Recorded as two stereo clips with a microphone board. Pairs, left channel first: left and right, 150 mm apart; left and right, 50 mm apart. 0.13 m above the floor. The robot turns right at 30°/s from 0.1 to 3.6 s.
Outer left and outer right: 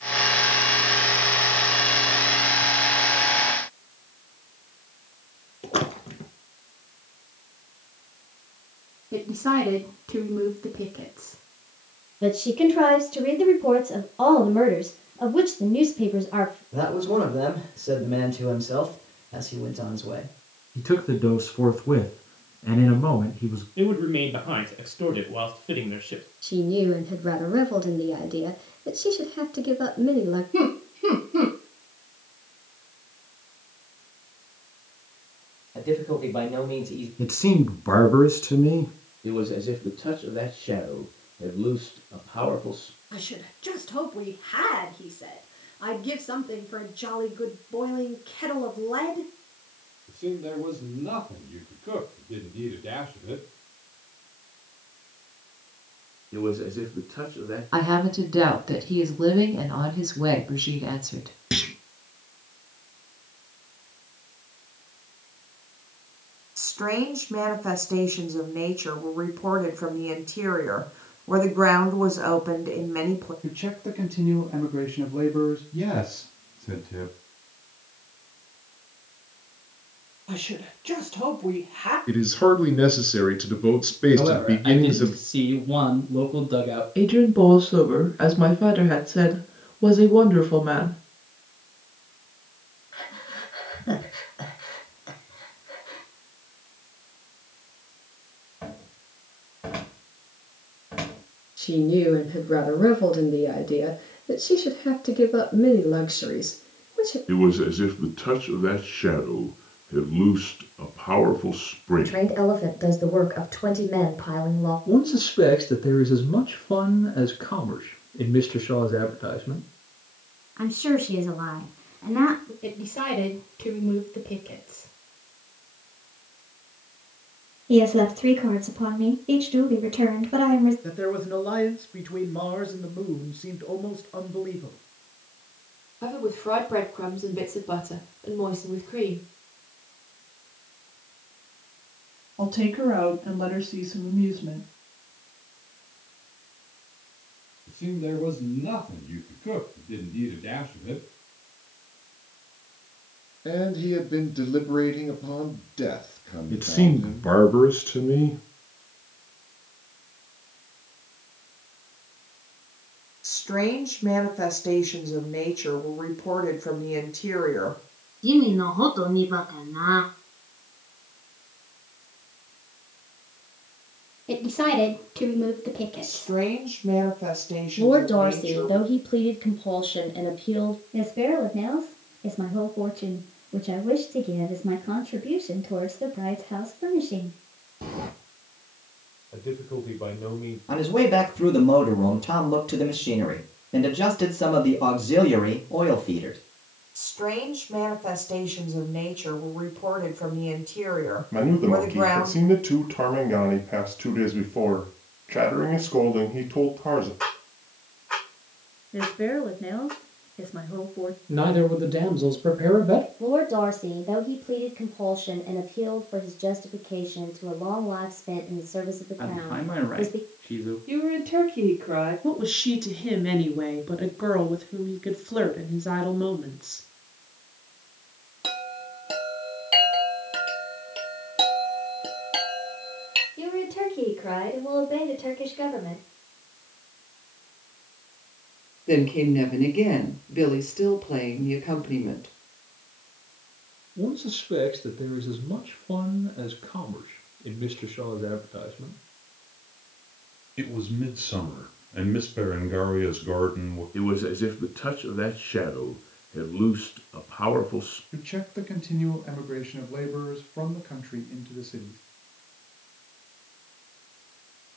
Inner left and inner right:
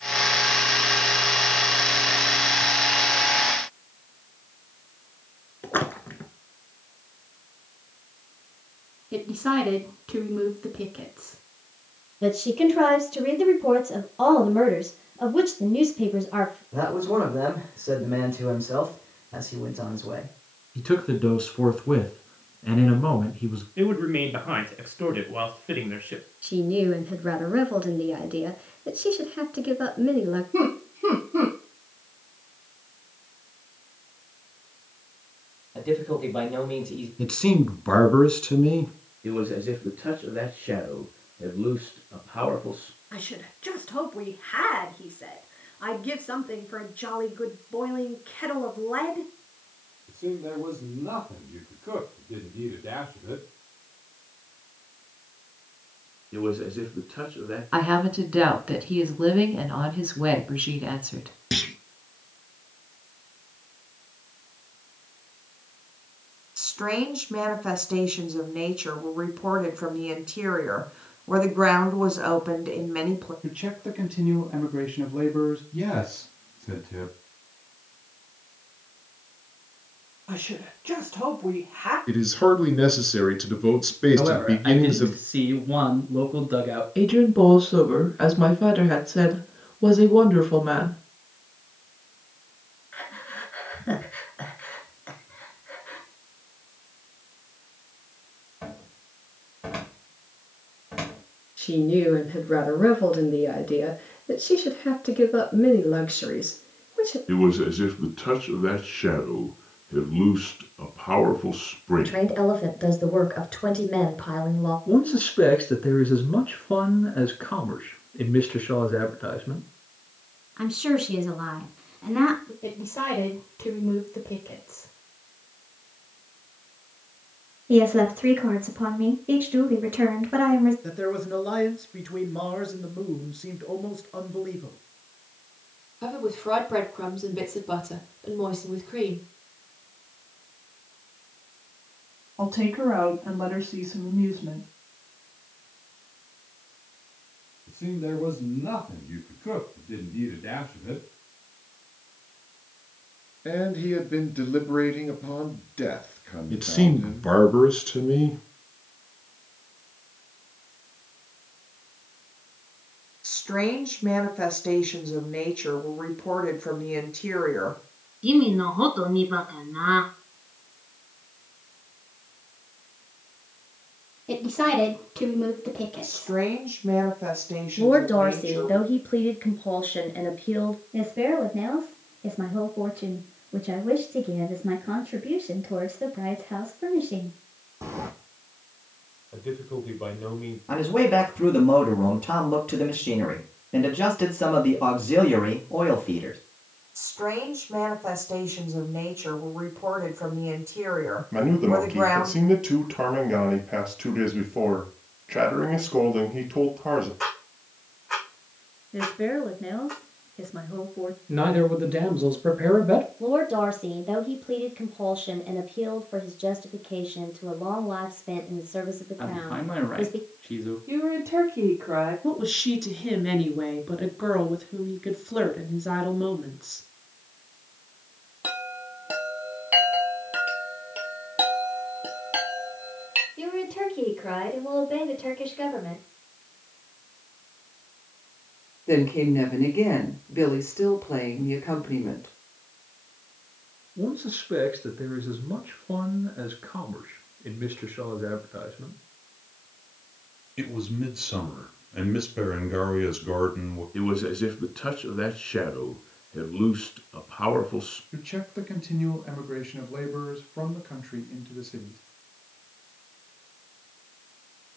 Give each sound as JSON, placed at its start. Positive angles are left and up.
{"t": 5.6, "sound": "a splash", "side_deg": 45, "distance_m": 0.8}
{"t": 9.1, "sound": "a woman speaking", "side_deg": -20, "distance_m": 1.2}
{"t": 12.2, "sound": "a woman speaking", "side_deg": -5, "distance_m": 3.0}
{"t": 16.7, "sound": "a man speaking", "side_deg": -50, "distance_m": 4.0}
{"t": 20.8, "sound": "a man speaking", "side_deg": 20, "distance_m": 1.2}
{"t": 23.8, "sound": "a man speaking", "side_deg": -35, "distance_m": 2.0}
{"t": 26.4, "sound": "a woman speaking", "side_deg": -30, "distance_m": 1.2}
{"t": 30.5, "sound": "laughter", "side_deg": -50, "distance_m": 3.0}
{"t": 35.8, "sound": "a man speaking", "side_deg": 10, "distance_m": 3.5}
{"t": 37.2, "sound": "a man speaking", "side_deg": 20, "distance_m": 1.0}
{"t": 39.2, "sound": "a man speaking", "side_deg": -35, "distance_m": 2.0}
{"t": 43.1, "sound": "a woman speaking", "side_deg": 30, "distance_m": 1.5}
{"t": 50.1, "sound": "a man speaking", "side_deg": -55, "distance_m": 4.0}
{"t": 56.3, "sound": "a man speaking", "side_deg": -20, "distance_m": 1.4}
{"t": 57.7, "sound": "a woman speaking", "side_deg": -30, "distance_m": 1.6}
{"t": 61.5, "sound": "a clunk", "side_deg": -5, "distance_m": 0.6}
{"t": 66.6, "sound": "a woman speaking", "side_deg": -20, "distance_m": 1.3}
{"t": 73.4, "sound": "a man speaking", "side_deg": -15, "distance_m": 2.5}
{"t": 75.7, "sound": "a man speaking", "side_deg": 30, "distance_m": 3.0}
{"t": 80.3, "sound": "a woman speaking", "side_deg": -45, "distance_m": 3.0}
{"t": 82.1, "sound": "a man speaking", "side_deg": 5, "distance_m": 1.6}
{"t": 84.2, "sound": "a man speaking", "side_deg": -35, "distance_m": 1.8}
{"t": 87.0, "sound": "a woman speaking", "side_deg": -5, "distance_m": 1.6}
{"t": 92.9, "sound": "breathing", "side_deg": 30, "distance_m": 2.0}
{"t": 98.6, "sound": "a cupboard door", "side_deg": -5, "distance_m": 3.5}
{"t": 101.6, "sound": "a woman speaking", "side_deg": 25, "distance_m": 1.6}
{"t": 107.3, "sound": "a man speaking", "side_deg": 0, "distance_m": 1.5}
{"t": 112.0, "sound": "a woman speaking", "side_deg": 20, "distance_m": 2.0}
{"t": 114.9, "sound": "a man speaking", "side_deg": 30, "distance_m": 1.3}
{"t": 120.6, "sound": "a woman speaking", "side_deg": -15, "distance_m": 1.5}
{"t": 122.6, "sound": "a woman speaking", "side_deg": 60, "distance_m": 2.5}
{"t": 127.7, "sound": "a woman speaking", "side_deg": -45, "distance_m": 2.5}
{"t": 130.8, "sound": "a man speaking", "side_deg": 10, "distance_m": 1.8}
{"t": 136.0, "sound": "a woman speaking", "side_deg": 10, "distance_m": 4.0}
{"t": 142.4, "sound": "a woman speaking", "side_deg": -60, "distance_m": 4.0}
{"t": 147.7, "sound": "a man speaking", "side_deg": 55, "distance_m": 2.5}
{"t": 153.4, "sound": "a man speaking", "side_deg": 30, "distance_m": 1.5}
{"t": 156.5, "sound": "a man speaking", "side_deg": 15, "distance_m": 1.3}
{"t": 163.2, "sound": "a woman speaking", "side_deg": 20, "distance_m": 2.5}
{"t": 168.2, "sound": "a woman speaking", "side_deg": -25, "distance_m": 1.6}
{"t": 174.3, "sound": "a woman speaking", "side_deg": 0, "distance_m": 3.0}
{"t": 176.0, "sound": "a woman speaking", "side_deg": -45, "distance_m": 3.5}
{"t": 177.8, "sound": "a woman speaking", "side_deg": 35, "distance_m": 1.5}
{"t": 180.9, "sound": "a woman speaking", "side_deg": -45, "distance_m": 2.0}
{"t": 187.8, "sound": "a sliding door", "side_deg": -75, "distance_m": 1.9}
{"t": 189.3, "sound": "a man speaking", "side_deg": 20, "distance_m": 3.0}
{"t": 190.7, "sound": "a man speaking", "side_deg": 20, "distance_m": 2.5}
{"t": 196.9, "sound": "a woman speaking", "side_deg": -55, "distance_m": 4.0}
{"t": 201.3, "sound": "a man speaking", "side_deg": -15, "distance_m": 3.0}
{"t": 207.2, "sound": "ticking", "side_deg": 5, "distance_m": 1.7}
{"t": 208.9, "sound": "a woman speaking", "side_deg": 10, "distance_m": 1.6}
{"t": 211.3, "sound": "a man speaking", "side_deg": -30, "distance_m": 2.0}
{"t": 213.2, "sound": "a woman speaking", "side_deg": -15, "distance_m": 3.0}
{"t": 219.2, "sound": "a man speaking", "side_deg": 10, "distance_m": 1.6}
{"t": 220.9, "sound": "a woman speaking", "side_deg": -65, "distance_m": 3.0}
{"t": 222.2, "sound": "a woman speaking", "side_deg": -5, "distance_m": 1.8}
{"t": 228.4, "sound": "a chime", "side_deg": -40, "distance_m": 1.2}
{"t": 233.4, "sound": "a woman speaking", "side_deg": 15, "distance_m": 3.5}
{"t": 238.9, "sound": "a woman speaking", "side_deg": 60, "distance_m": 2.5}
{"t": 244.0, "sound": "a man speaking", "side_deg": -40, "distance_m": 1.6}
{"t": 250.6, "sound": "a man speaking", "side_deg": -10, "distance_m": 2.0}
{"t": 253.9, "sound": "a man speaking", "side_deg": 15, "distance_m": 1.4}
{"t": 258.1, "sound": "a man speaking", "side_deg": 5, "distance_m": 2.5}